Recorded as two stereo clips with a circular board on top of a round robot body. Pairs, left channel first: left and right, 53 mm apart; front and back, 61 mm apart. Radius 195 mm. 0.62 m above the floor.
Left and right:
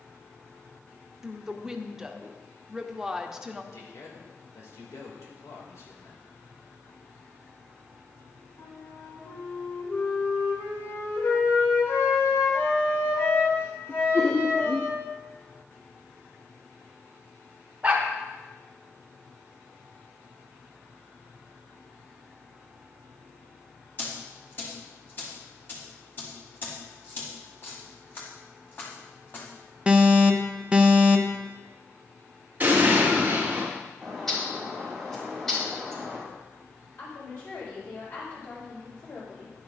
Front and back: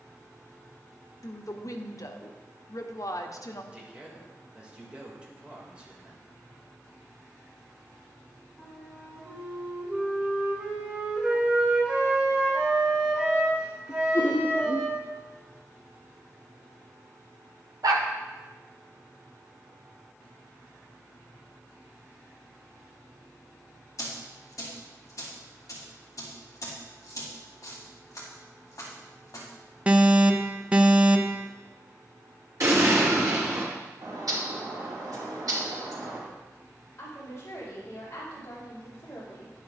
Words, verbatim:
Through the window, replied Thénardier. Lest you go too far, monsieur. After maturity, they are apt to darken considerably,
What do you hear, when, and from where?
1.2 s a woman speaking: 10° right, 1.1 m
3.7 s a man speaking: 110° left, 2.5 m
8.6 s a flute: 110° left, 3 m
13.9 s laughter: 15° left, 1.4 m
17.8 s a dog barking: 155° right, 0.7 m
24.0 s a dropped coin: 35° left, 2.0 m
29.9 s an alarm: 135° right, 1.1 m
32.6 s an explosion: 145° right, 3 m
34.0 s a bird: 170° left, 3.5 m
37.0 s a woman speaking: 50° left, 4.5 m